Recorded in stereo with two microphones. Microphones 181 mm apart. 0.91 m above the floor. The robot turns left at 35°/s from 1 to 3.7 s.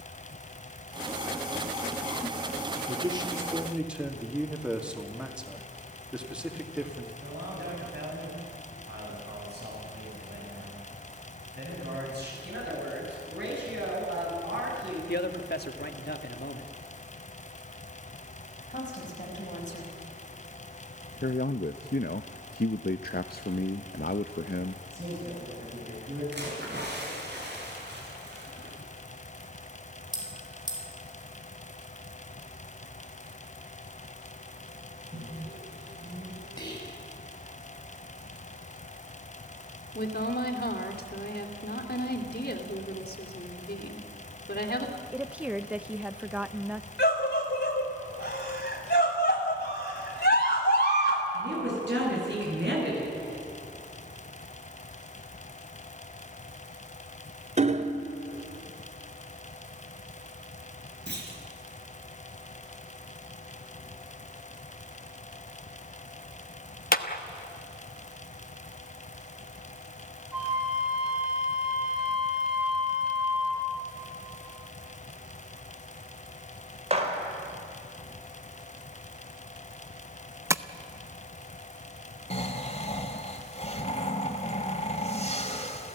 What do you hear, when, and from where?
2.9 s a man speaking: 30° right (ahead or behind), 2 m; by 7.1 s 5° right (ahead or behind), 2 m
7.2 s a man speaking: 65° right (ahead or behind), 8 m
12.4 s a man speaking: 80° right, 9 m
15.1 s a man speaking: 65° left (ahead or behind), 1.8 m
18.7 s a woman speaking: 45° left (ahead or behind), 6 m
21.2 s a man speaking: 55° left (ahead or behind), 0.6 m
24.9 s a man speaking: 65° right (ahead or behind), 9 m
26.3 s a splash: 70° right (ahead or behind), 6 m
30.1 s a bell: 25° right (ahead or behind), 4.5 m
35.1 s a microwave: 40° right (ahead or behind), 7 m
36.6 s whispering: 25° left (ahead or behind), 6.5 m
40.0 s a woman speaking: 65° left (ahead or behind), 3 m
45.1 s a woman speaking: 5° right (ahead or behind), 0.6 m
47.0 s a scream: 75° left (ahead or behind), 2 m
51.3 s a woman speaking: 85° right, 9.5 m
57.6 s hammering: 40° right (ahead or behind), 1.4 m
61.1 s a clunk: 70° right (ahead or behind), 4.5 m
66.9 s a clap: 55° left (ahead or behind), 1.1 m
70.3 s a flute: 5° right (ahead or behind), 5 m
76.9 s a gunshot: 35° right (ahead or behind), 3.5 m
80.5 s tapping: 15° right (ahead or behind), 0.6 m
82.3 s snoring: 35° left (ahead or behind), 1.9 m